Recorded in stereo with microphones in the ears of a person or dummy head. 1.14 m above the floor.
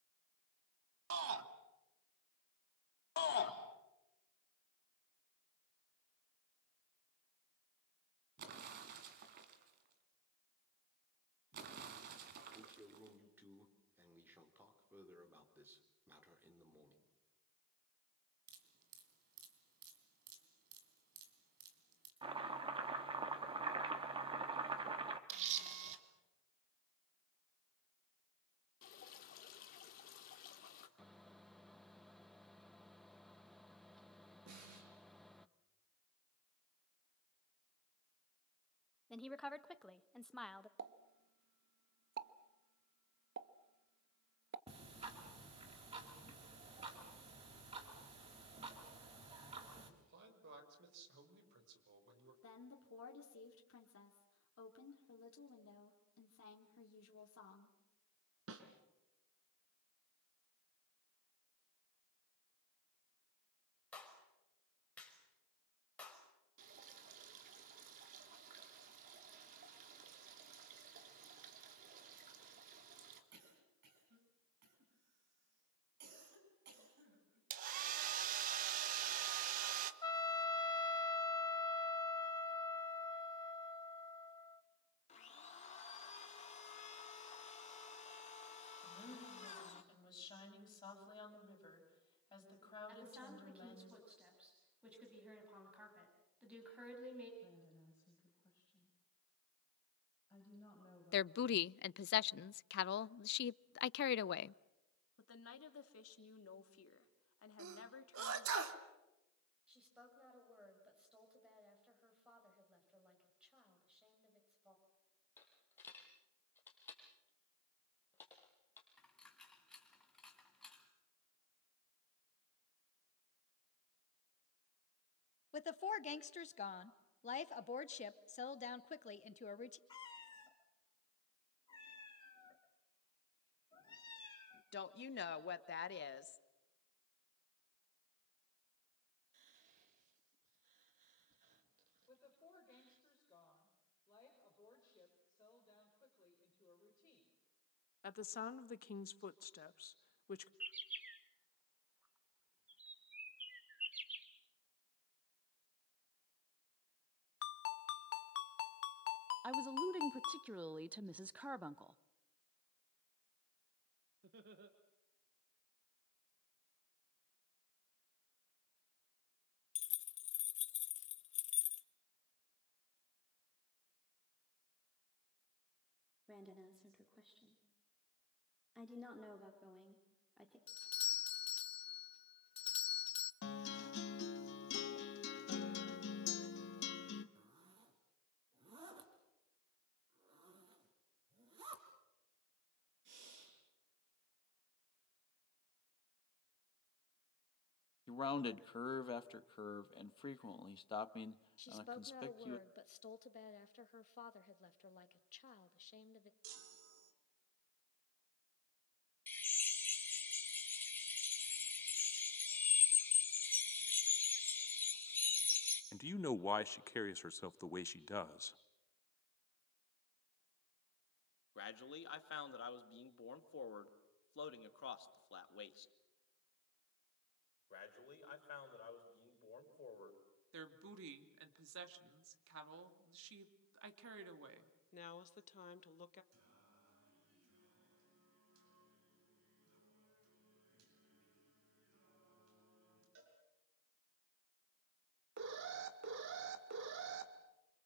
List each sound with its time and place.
1.1 s a shout: 80° right, 2 m
3.2 s a shout: 50° left (ahead or behind), 3 m
8.4 s an explosion: 50° right (ahead or behind), 2.0 m
12.5 s a man speaking: 10° right (ahead or behind), 4 m
18.5 s dripping: 50° right (ahead or behind), 3.5 m
22.2 s chopping: 30° right (ahead or behind), 1.5 m
25.3 s a camera shutter: 35° right (ahead or behind), 3 m
28.8 s dripping: 50° left (ahead or behind), 2 m
31.0 s a microwave: 5° left (ahead or behind), 0.7 m
34.5 s a snare drum: 60° right (ahead or behind), 5.5 m
39.1 s a woman speaking: centre (ahead or behind), 1.2 m
40.8 s a pop: 55° right (ahead or behind), 1.3 m
44.7 s ticking: 35° right (ahead or behind), 4 m
50.0 s a man speaking: 60° right (ahead or behind), 5.5 m
52.4 s a woman speaking: 80° left, 2.5 m
58.5 s a snare drum: 70° right (ahead or behind), 3.5 m
63.9 s a clap: 10° left (ahead or behind), 5.5 m
66.6 s dripping: 45° right (ahead or behind), 3.5 m
73.3 s a cough: 60° right (ahead or behind), 7 m
77.5 s a hair dryer: 50° right (ahead or behind), 1.1 m
80.0 s a trumpet: 20° left (ahead or behind), 1.2 m
85.1 s a blender: 35° left (ahead or behind), 1.8 m
88.8 s a woman speaking: 25° left (ahead or behind), 6.5 m
92.9 s a woman speaking: 5° right (ahead or behind), 6.5 m
97.4 s a woman speaking: 20° left (ahead or behind), 6.5 m
101.1 s a woman speaking: 60° left (ahead or behind), 0.5 m
105.2 s a woman speaking: 75° left (ahead or behind), 2.5 m
107.6 s a sneeze: 80° right, 3 m
109.7 s a woman speaking: 5° right (ahead or behind), 7.5 m
115.4 s a dropped coin: 15° left (ahead or behind), 4.5 m
119.0 s a dropped coin: 5° left (ahead or behind), 3.5 m
125.5 s a woman speaking: 35° left (ahead or behind), 1.0 m
129.9 s a cat meowing: 25° left (ahead or behind), 2.5 m
134.7 s a woman speaking: 50° left (ahead or behind), 1.1 m
139.3 s whispering: 45° right (ahead or behind), 1.9 m
142.1 s a woman speaking: 20° left (ahead or behind), 5.5 m
148.0 s a woman speaking: 45° left (ahead or behind), 1.0 m
150.6 s a bird: 5° right (ahead or behind), 1.1 m
157.4 s a ringtone: 65° left (ahead or behind), 0.7 m
159.4 s a woman speaking: 10° right (ahead or behind), 0.5 m
164.2 s laughter: 50° right (ahead or behind), 1.1 m
169.8 s keys jangling: 35° left (ahead or behind), 0.6 m
176.3 s a woman speaking: centre (ahead or behind), 2.5 m
180.7 s a doorbell: 25° left (ahead or behind), 0.7 m
183.4 s a guitar: 65° left (ahead or behind), 1.3 m
187.3 s a zipper: 30° right (ahead or behind), 2.5 m
193.1 s breathing: 65° right (ahead or behind), 6 m
198.1 s a man speaking: 30° left (ahead or behind), 0.9 m
201.6 s a woman speaking: 45° left (ahead or behind), 1.5 m
206.4 s a chime: 85° right, 2.5 m
209.3 s a drill: 15° left (ahead or behind), 1.9 m
215.9 s a man speaking: 15° left (ahead or behind), 0.7 m
221.6 s a man speaking: 65° left (ahead or behind), 1.9 m
227.7 s a man speaking: 45° left (ahead or behind), 4.5 m
230.5 s a woman speaking: 70° right (ahead or behind), 2.5 m
234.9 s a woman speaking: 45° left (ahead or behind), 1.3 m
236.3 s singing: 85° right, 8.5 m
243.2 s a cowbell: 75° right (ahead or behind), 7 m
245.4 s an alarm: 65° right (ahead or behind), 1.9 m